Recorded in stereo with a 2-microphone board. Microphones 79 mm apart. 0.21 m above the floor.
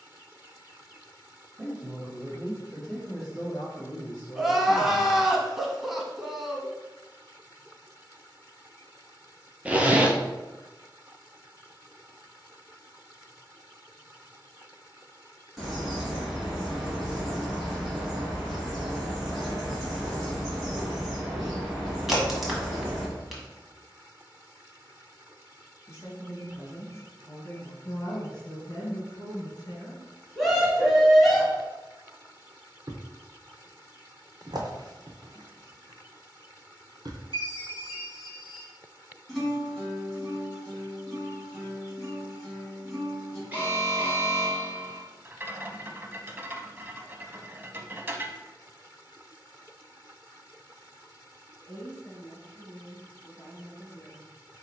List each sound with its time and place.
1.6 s a man speaking: 20° right (ahead or behind), 1.7 m; by 5.3 s 20° left (ahead or behind), 3 m
4.3 s crying: 5° right (ahead or behind), 0.7 m
9.7 s a zipper: 15° right (ahead or behind), 0.7 m
15.6 s a bird: 5° right (ahead or behind), 1.9 m
22.1 s a crack: 5° right (ahead or behind), 1.4 m
25.9 s a woman speaking: 35° left (ahead or behind), 1.6 m
27.9 s a woman speaking: 50° left (ahead or behind), 2.0 m
30.4 s a scream: centre (ahead or behind), 1.5 m
32.9 s a thud: 55° right (ahead or behind), 1.1 m
37.3 s a chime: 55° left (ahead or behind), 2 m
39.3 s a guitar: centre (ahead or behind), 2 m
43.5 s an alarm: 20° right (ahead or behind), 2 m
45.2 s a rattle: 25° right (ahead or behind), 0.5 m
51.7 s a woman speaking: 25° left (ahead or behind), 1.4 m